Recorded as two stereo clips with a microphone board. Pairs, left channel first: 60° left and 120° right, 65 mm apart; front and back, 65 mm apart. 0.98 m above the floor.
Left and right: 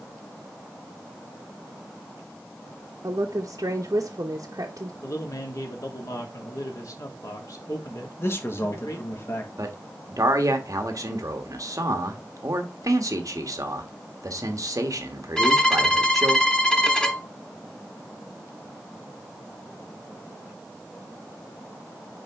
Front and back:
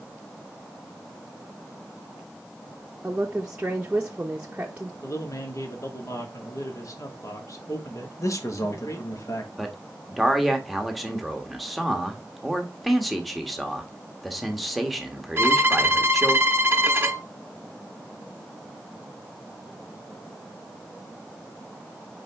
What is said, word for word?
A look of strange wistfulness crept into the little man gave a double knock on the lid of his snuff box, opened it. This resulted from the fact that Darya Alexandrovna saw, or fancied she saw, the sensation produced by her children.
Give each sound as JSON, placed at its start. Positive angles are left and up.
{"t": 3.0, "sound": "a woman speaking", "azimuth_deg": -110, "distance_m": 0.8}
{"t": 5.0, "sound": "a man speaking", "azimuth_deg": 30, "distance_m": 2.0}
{"t": 8.2, "sound": "a man speaking", "azimuth_deg": 15, "distance_m": 1.6}
{"t": 9.6, "sound": "a man speaking", "azimuth_deg": -90, "distance_m": 1.2}
{"t": 15.4, "sound": "a violin", "azimuth_deg": 135, "distance_m": 0.7}